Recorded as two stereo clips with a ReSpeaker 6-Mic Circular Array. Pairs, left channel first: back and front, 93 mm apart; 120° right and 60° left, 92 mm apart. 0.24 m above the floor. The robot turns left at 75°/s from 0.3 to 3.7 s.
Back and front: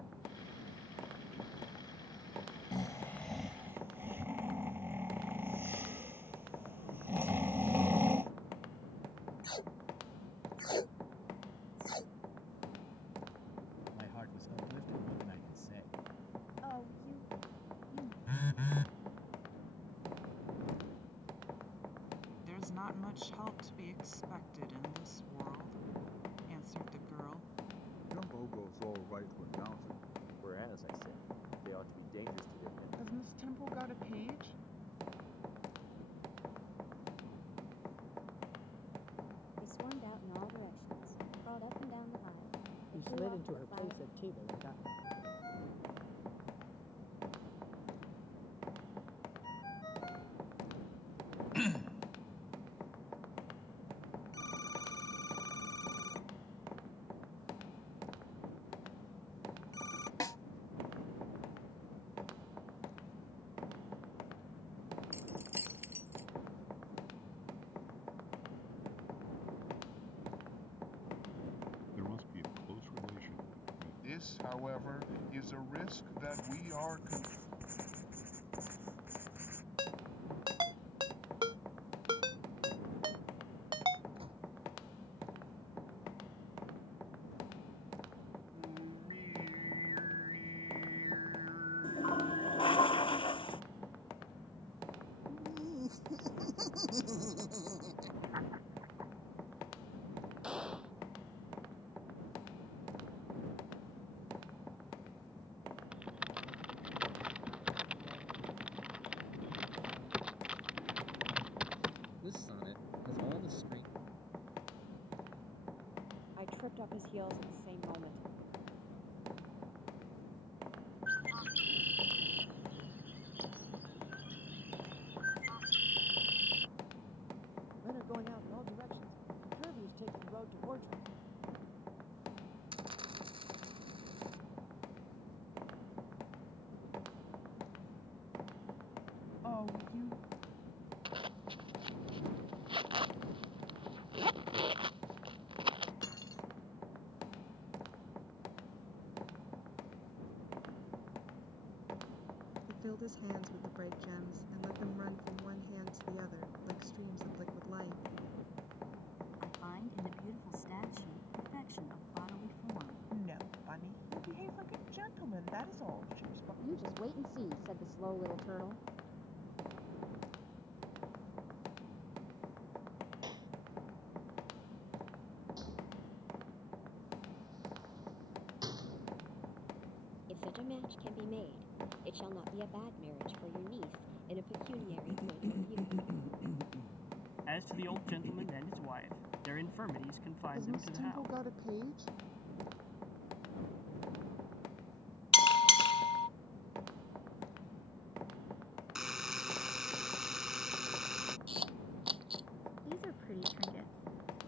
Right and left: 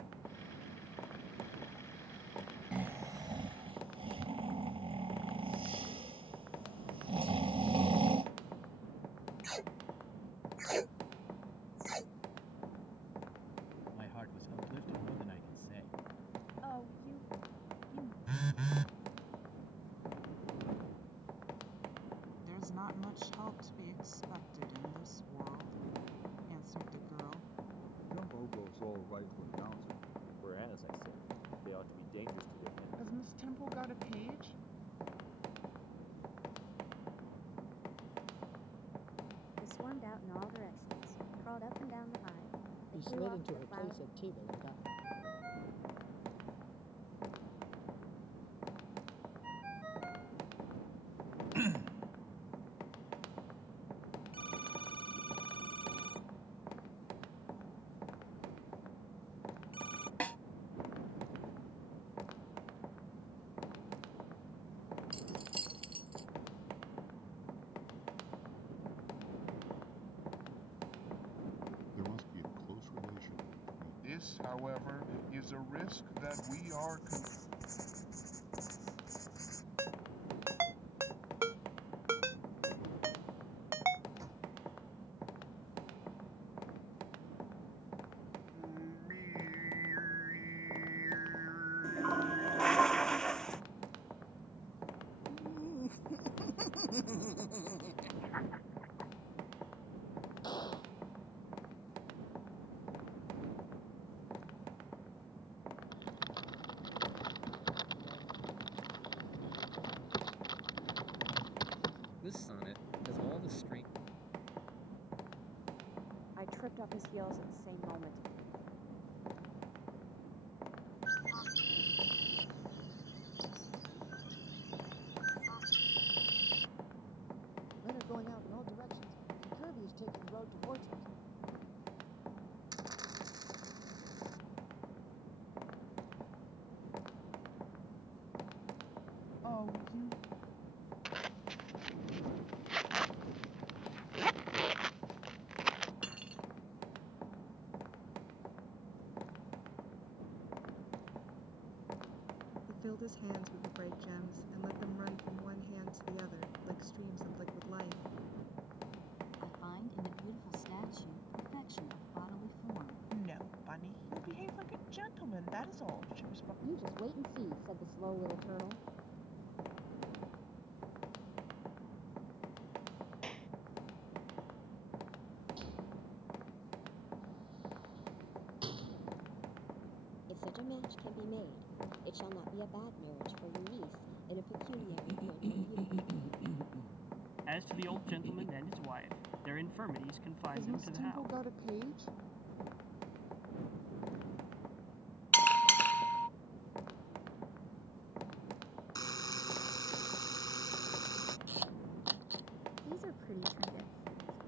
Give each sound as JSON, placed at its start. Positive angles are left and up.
{"t": 2.7, "sound": "snoring", "azimuth_deg": 140}
{"t": 9.4, "sound": "tape being pulled", "azimuth_deg": 150}
{"t": 13.9, "sound": "a man speaking", "azimuth_deg": -170}
{"t": 16.6, "sound": "a woman speaking", "azimuth_deg": -160}
{"t": 18.3, "sound": "a phone buzzing", "azimuth_deg": 130}
{"t": 22.5, "sound": "a woman speaking", "azimuth_deg": 85}
{"t": 28.1, "sound": "a man speaking", "azimuth_deg": -125}
{"t": 30.4, "sound": "a man speaking", "azimuth_deg": -140}
{"t": 33.0, "sound": "a woman speaking", "azimuth_deg": 25}
{"t": 39.6, "sound": "a woman speaking", "azimuth_deg": 180}
{"t": 42.9, "sound": "a man speaking", "azimuth_deg": -110}
{"t": 44.8, "sound": "a ringtone", "azimuth_deg": 135}
{"t": 51.5, "sound": "throat clearing", "azimuth_deg": 95}
{"t": 54.3, "sound": "a phone ringing", "azimuth_deg": -130}
{"t": 60.2, "sound": "a snare drum", "azimuth_deg": 180}
{"t": 65.1, "sound": "keys jangling", "azimuth_deg": 65}
{"t": 72.0, "sound": "a man speaking", "azimuth_deg": 60}
{"t": 74.0, "sound": "a man speaking", "azimuth_deg": 120}
{"t": 76.2, "sound": "writing", "azimuth_deg": -70}
{"t": 79.8, "sound": "a ringtone", "azimuth_deg": 5}
{"t": 84.2, "sound": "a microwave", "azimuth_deg": 10}
{"t": 88.5, "sound": "singing", "azimuth_deg": 15}
{"t": 91.8, "sound": "a toilet flushing", "azimuth_deg": 155}
{"t": 95.3, "sound": "laughter", "azimuth_deg": -50}
{"t": 100.4, "sound": "a gunshot", "azimuth_deg": -80}
{"t": 105.9, "sound": "typing on a keyboard", "azimuth_deg": -80}
{"t": 112.2, "sound": "a man speaking", "azimuth_deg": -35}
{"t": 116.4, "sound": "a woman speaking", "azimuth_deg": 10}
{"t": 121.1, "sound": "a bird", "azimuth_deg": -70}
{"t": 127.8, "sound": "a man speaking", "azimuth_deg": -65}
{"t": 132.7, "sound": "a dropped coin", "azimuth_deg": 20}
{"t": 139.4, "sound": "a woman speaking", "azimuth_deg": -130}
{"t": 141.1, "sound": "a zipper", "azimuth_deg": -25}
{"t": 146.0, "sound": "cutlery clinking", "azimuth_deg": 135}
{"t": 152.7, "sound": "a woman speaking", "azimuth_deg": 30}
{"t": 159.4, "sound": "a woman speaking", "azimuth_deg": -125}
{"t": 163.1, "sound": "a woman speaking", "azimuth_deg": -35}
{"t": 166.6, "sound": "a woman speaking", "azimuth_deg": 85}
{"t": 173.2, "sound": "a clap", "azimuth_deg": -40}
{"t": 175.6, "sound": "a rattle", "azimuth_deg": 45}
{"t": 180.3, "sound": "a woman speaking", "azimuth_deg": -75}
{"t": 184.8, "sound": "a cough", "azimuth_deg": -120}
{"t": 187.5, "sound": "a man speaking", "azimuth_deg": 125}
{"t": 190.5, "sound": "a woman speaking", "azimuth_deg": 35}
{"t": 195.3, "sound": "a bell", "azimuth_deg": 170}
{"t": 198.9, "sound": "a buzzer", "azimuth_deg": -85}
{"t": 201.5, "sound": "a camera shutter", "azimuth_deg": -5}
{"t": 202.8, "sound": "a woman speaking", "azimuth_deg": 110}